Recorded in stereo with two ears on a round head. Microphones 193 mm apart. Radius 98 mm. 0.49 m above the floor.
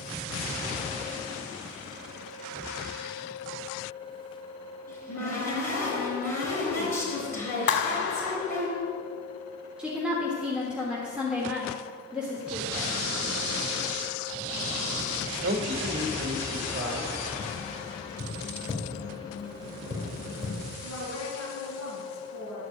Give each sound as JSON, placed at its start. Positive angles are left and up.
{"t": 4.9, "sound": "a cupboard door", "side_deg": 15, "distance_m": 4.0}
{"t": 7.7, "sound": "a clap", "side_deg": 55, "distance_m": 1.5}
{"t": 9.8, "sound": "a woman speaking", "side_deg": -5, "distance_m": 1.4}
{"t": 15.4, "sound": "a man speaking", "side_deg": -60, "distance_m": 1.4}
{"t": 17.4, "sound": "tapping", "side_deg": 20, "distance_m": 2.5}
{"t": 20.8, "sound": "a woman speaking", "side_deg": 75, "distance_m": 4.5}